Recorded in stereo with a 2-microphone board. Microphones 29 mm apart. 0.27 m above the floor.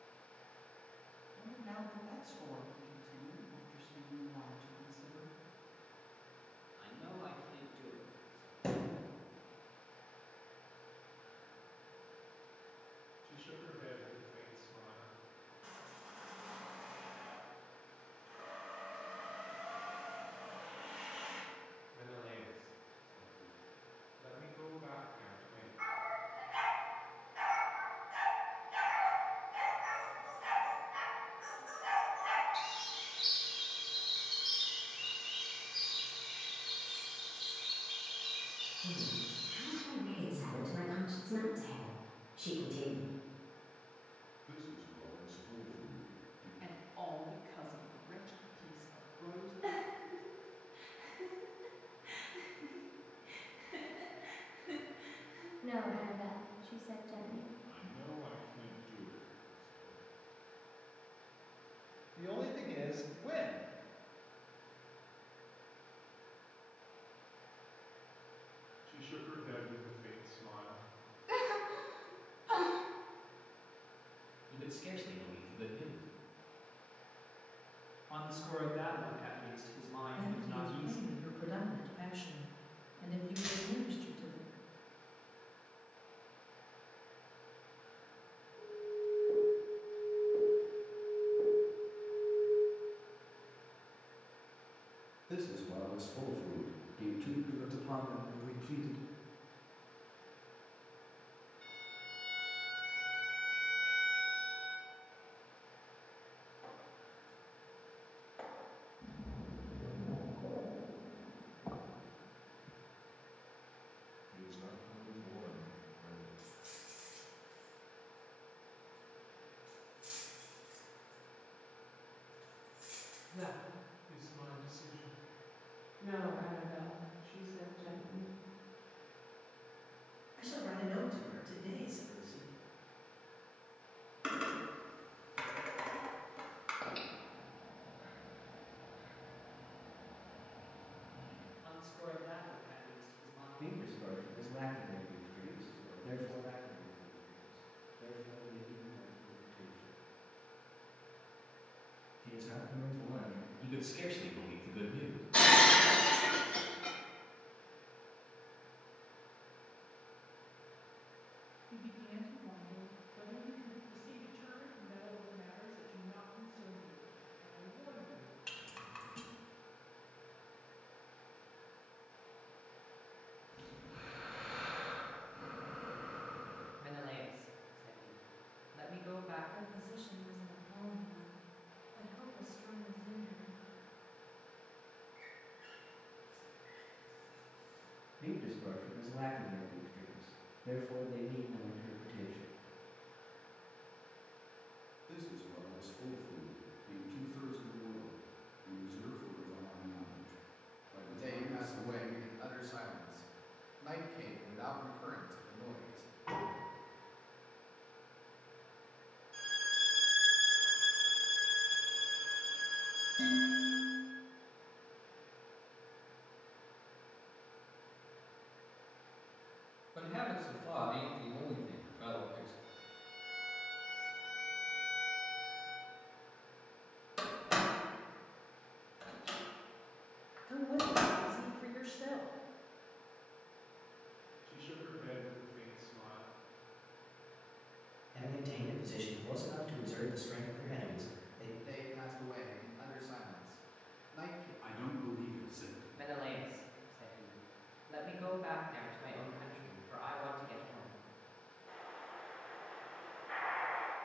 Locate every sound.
1.4 s a woman speaking: 15° right (ahead or behind), 1.3 m
6.8 s a man speaking: 25° right (ahead or behind), 1.0 m
8.6 s a thud: 25° left (ahead or behind), 1.0 m
13.2 s a man speaking: 35° left (ahead or behind), 1.3 m
15.6 s sawing: 55° right (ahead or behind), 1.8 m
21.9 s a man speaking: 30° left (ahead or behind), 1.5 m
25.8 s a dog barking: 75° right (ahead or behind), 1.9 m
32.5 s a bird: 5° right (ahead or behind), 1.0 m
38.8 s a woman speaking: 45° right (ahead or behind), 1.2 m
44.5 s a man speaking: centre (ahead or behind), 1.5 m
46.6 s a woman speaking: 30° right (ahead or behind), 1.4 m
49.6 s a giggle: 70° right (ahead or behind), 1.9 m
55.6 s a woman speaking: 15° right (ahead or behind), 1.3 m
57.7 s a man speaking: centre (ahead or behind), 1.2 m
62.2 s a woman speaking: 10° left (ahead or behind), 0.9 m
68.9 s a man speaking: 60° right (ahead or behind), 1.7 m
71.3 s a gasp: 55° right (ahead or behind), 0.5 m
74.5 s a man speaking: 45° right (ahead or behind), 1.2 m
78.1 s a man speaking: 40° left (ahead or behind), 1.5 m
80.2 s a woman speaking: 5° left (ahead or behind), 1.3 m
83.4 s a rattle: 35° right (ahead or behind), 1.4 m
88.6 s an alarm: 25° right (ahead or behind), 1.8 m
95.3 s a man speaking: 15° right (ahead or behind), 1.5 m
97.5 s a man speaking: 35° left (ahead or behind), 1.6 m
101.6 s a violin: 40° left (ahead or behind), 0.6 m
106.6 s a clink: 30° left (ahead or behind), 0.7 m
109.0 s a splash: 50° left (ahead or behind), 0.5 m
114.3 s a man speaking: 5° right (ahead or behind), 1.4 m
116.4 s keys jangling: 60° right (ahead or behind), 1.8 m
123.3 s a woman speaking: 50° right (ahead or behind), 1.8 m
126.0 s a woman speaking: 35° right (ahead or behind), 1.9 m
130.4 s a man speaking: 45° right (ahead or behind), 1.7 m
134.2 s typing on a keyboard: 40° right (ahead or behind), 0.9 m
136.8 s breathing: 25° left (ahead or behind), 1.0 m
141.6 s a man speaking: 25° left (ahead or behind), 1.9 m
143.6 s a man speaking: 40° right (ahead or behind), 1.5 m
145.4 s a man speaking: 15° right (ahead or behind), 1.6 m
152.2 s a man speaking: 30° left (ahead or behind), 1.8 m
153.6 s a man speaking: 15° left (ahead or behind), 1.3 m
155.3 s breaking glass: 45° left (ahead or behind), 0.7 m
161.7 s a woman speaking: 25° right (ahead or behind), 1.5 m
163.9 s a woman speaking: 10° right (ahead or behind), 1.1 m
168.5 s a rattle: 20° left (ahead or behind), 0.6 m
173.5 s breathing: 5° left (ahead or behind), 1.8 m
176.8 s a man speaking: 40° right (ahead or behind), 1.6 m
179.5 s a woman speaking: 30° right (ahead or behind), 1.2 m
185.2 s a squeak: 70° right (ahead or behind), 1.5 m
188.2 s a man speaking: 30° right (ahead or behind), 1.8 m
195.1 s a man speaking: 5° right (ahead or behind), 1.3 m
201.1 s a man speaking: 10° right (ahead or behind), 1.0 m
206.3 s a piano: 15° left (ahead or behind), 1.6 m
209.3 s a violin: 15° left (ahead or behind), 1.0 m
213.2 s dishes clattering: 55° right (ahead or behind), 1.2 m
219.9 s a man speaking: 15° left (ahead or behind), 1.0 m
222.6 s a violin: 25° left (ahead or behind), 0.6 m
227.2 s a door slam: 15° right (ahead or behind), 0.9 m
230.5 s a woman speaking: 15° left (ahead or behind), 0.9 m
234.4 s a man speaking: 60° right (ahead or behind), 1.9 m
238.1 s a man speaking: 15° left (ahead or behind), 1.3 m
241.6 s a man speaking: 10° right (ahead or behind), 1.2 m
244.6 s a man speaking: 35° left (ahead or behind), 1.4 m
245.9 s a man speaking: 50° right (ahead or behind), 1.4 m
251.7 s an explosion: 20° left (ahead or behind), 0.9 m